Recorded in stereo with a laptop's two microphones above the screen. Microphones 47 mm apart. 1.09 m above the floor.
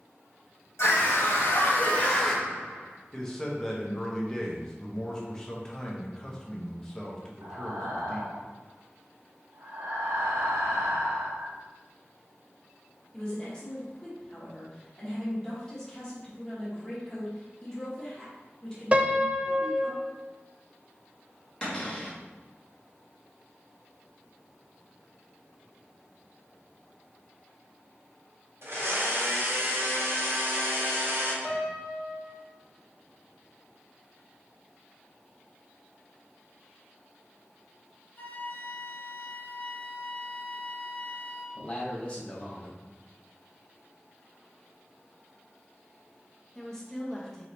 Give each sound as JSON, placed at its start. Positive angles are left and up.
{"t": 0.8, "sound": "a scream", "side_deg": 70, "distance_m": 1.8}
{"t": 3.1, "sound": "a man speaking", "side_deg": 10, "distance_m": 0.7}
{"t": 7.4, "sound": "breathing", "side_deg": -85, "distance_m": 0.9}
{"t": 13.1, "sound": "a woman speaking", "side_deg": 15, "distance_m": 1.3}
{"t": 18.9, "sound": "a piano", "side_deg": -25, "distance_m": 0.5}
{"t": 21.6, "sound": "a cupboard door", "side_deg": 20, "distance_m": 1.1}
{"t": 28.6, "sound": "a blender", "side_deg": -60, "distance_m": 0.8}
{"t": 31.4, "sound": "a piano", "side_deg": -50, "distance_m": 1.9}
{"t": 38.2, "sound": "a flute", "side_deg": 40, "distance_m": 0.6}
{"t": 41.5, "sound": "a man speaking", "side_deg": 30, "distance_m": 1.6}
{"t": 46.5, "sound": "a woman speaking", "side_deg": 10, "distance_m": 0.7}